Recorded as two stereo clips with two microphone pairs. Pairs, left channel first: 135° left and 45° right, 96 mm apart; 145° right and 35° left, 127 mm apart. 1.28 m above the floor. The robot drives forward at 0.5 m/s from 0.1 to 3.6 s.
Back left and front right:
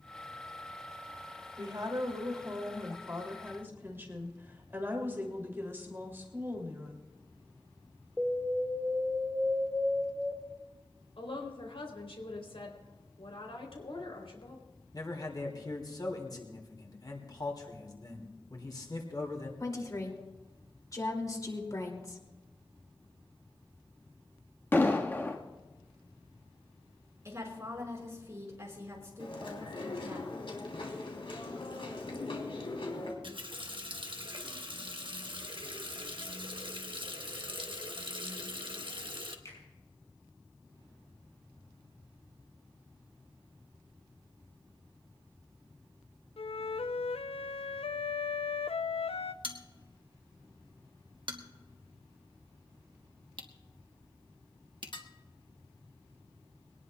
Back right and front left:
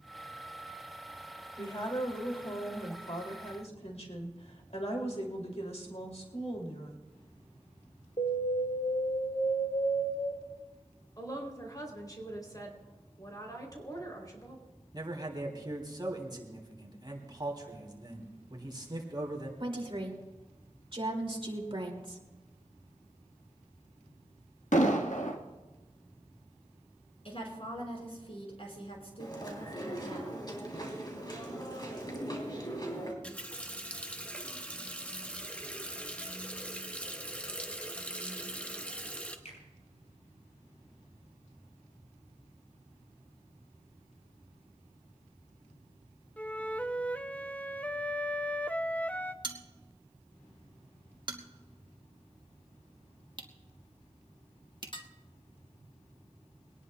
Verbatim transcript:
We had our little home and Father had his pension, and I was able to get a small school near it. Alone with her husband, she would have said, "What ought I to order, Archibald?" Never had they appeared so insignificant and paltry as then, when he sniffed over the... twenty-three. German stewed brains. It had fallen at his feet as he had stood on the field.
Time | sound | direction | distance
1.6 | a woman speaking | 90° right | 2.5 m
8.2 | an alarm | 130° right | 1.8 m
11.2 | a woman speaking | 155° left | 3 m
14.9 | a man speaking | 90° left | 3 m
19.6 | a woman speaking | 80° left | 2.5 m
24.7 | an explosion | 155° right | 1.5 m
27.2 | a woman speaking | 105° right | 5 m
29.2 | chewing | 160° left | 3 m
33.2 | a running tap | 70° right | 1.2 m
39.5 | a finger snap | 165° right | 6.5 m
46.4 | a flute | 140° left | 0.6 m
49.4 | a bell | 20° right | 1.3 m
54.9 | dishes clattering | 165° left | 1.1 m